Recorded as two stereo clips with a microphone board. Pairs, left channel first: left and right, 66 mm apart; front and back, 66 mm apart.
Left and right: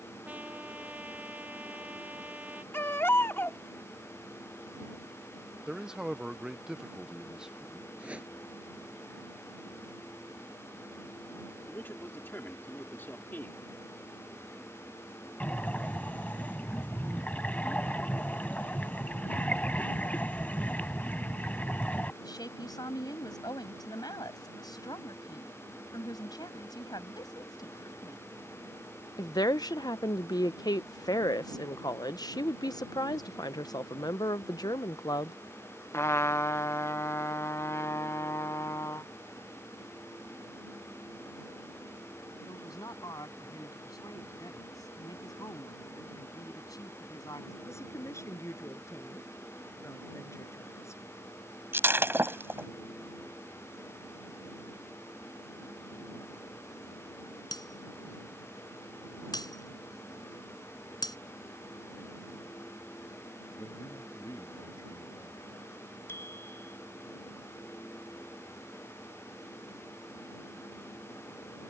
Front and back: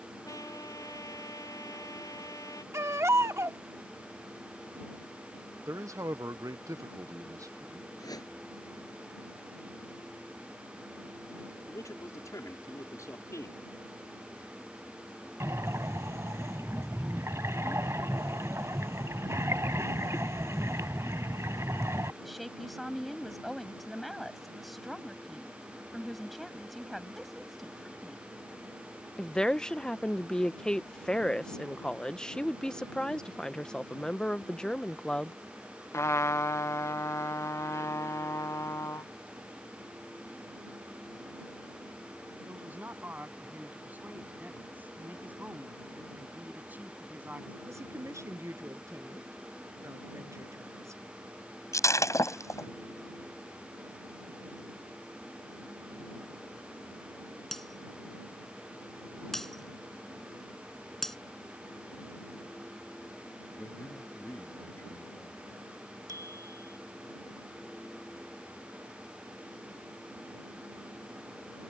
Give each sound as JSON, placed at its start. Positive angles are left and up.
{"t": 0.2, "sound": "a trumpet", "azimuth_deg": -25}
{"t": 2.7, "sound": "a baby crying", "azimuth_deg": 140}
{"t": 5.7, "sound": "a man speaking", "azimuth_deg": -165}
{"t": 8.0, "sound": "a whoosh", "azimuth_deg": -15}
{"t": 11.7, "sound": "a man speaking", "azimuth_deg": 35}
{"t": 15.4, "sound": "breathing", "azimuth_deg": 150}
{"t": 22.2, "sound": "a woman speaking", "azimuth_deg": 90}
{"t": 29.2, "sound": "a woman speaking", "azimuth_deg": 75}
{"t": 35.9, "sound": "a trumpet", "azimuth_deg": 40}
{"t": 42.5, "sound": "a man speaking", "azimuth_deg": 115}
{"t": 47.7, "sound": "a woman speaking", "azimuth_deg": 135}
{"t": 51.7, "sound": "breaking glass", "azimuth_deg": -35}
{"t": 57.5, "sound": "breaking glass", "azimuth_deg": 85}
{"t": 63.6, "sound": "a man speaking", "azimuth_deg": 60}
{"t": 66.1, "sound": "a bicycle bell", "azimuth_deg": 145}